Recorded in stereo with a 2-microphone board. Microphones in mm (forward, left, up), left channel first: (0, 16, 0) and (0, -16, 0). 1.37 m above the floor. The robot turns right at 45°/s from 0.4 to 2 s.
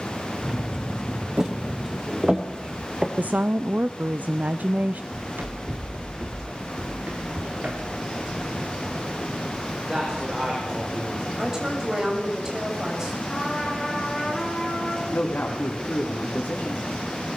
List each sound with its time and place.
1.4 s footsteps: 50° right (ahead or behind), 3 m; by 3.1 s 30° right (ahead or behind), 2 m
3.2 s a woman speaking: 60° right (ahead or behind), 0.6 m
5.1 s running footsteps: 70° right (ahead or behind), 4 m; by 10.8 s 15° right (ahead or behind), 6.5 m
9.8 s a man speaking: 20° right (ahead or behind), 6 m
11.4 s a woman speaking: 20° right (ahead or behind), 6.5 m
13.3 s a trumpet: 15° left (ahead or behind), 6.5 m
15.1 s a man speaking: 80° left, 4.5 m